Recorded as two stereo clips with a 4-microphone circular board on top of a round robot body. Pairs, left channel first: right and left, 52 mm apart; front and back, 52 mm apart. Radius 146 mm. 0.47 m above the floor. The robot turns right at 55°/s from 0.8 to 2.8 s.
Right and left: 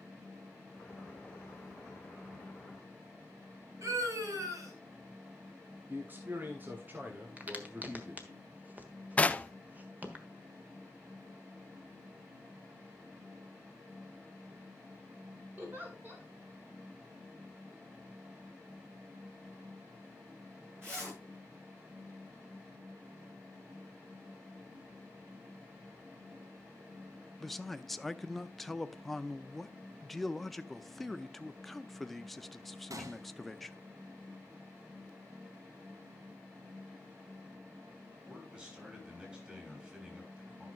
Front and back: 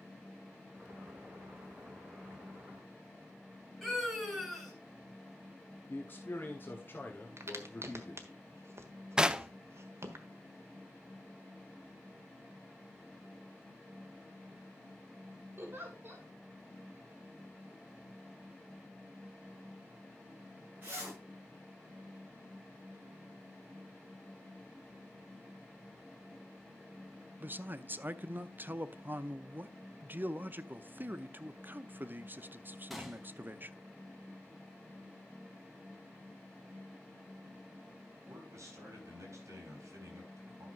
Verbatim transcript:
The experience of China was repeated. Besides, I could not tell upon what geological theory to account for the existence of such an excavation.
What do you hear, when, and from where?
3.8 s a scream: 90° left, 3.5 m
5.9 s a man speaking: 40° left, 2.0 m
7.4 s a crack: 150° left, 1.4 m
9.2 s knocking: 120° right, 0.6 m
15.6 s a giggle: 140° left, 3 m
20.8 s a zipper: 135° left, 7.5 m
27.4 s a man speaking: 175° right, 0.8 m
32.9 s a gunshot: 90° left, 0.7 m
38.2 s a man speaking: 160° left, 5.5 m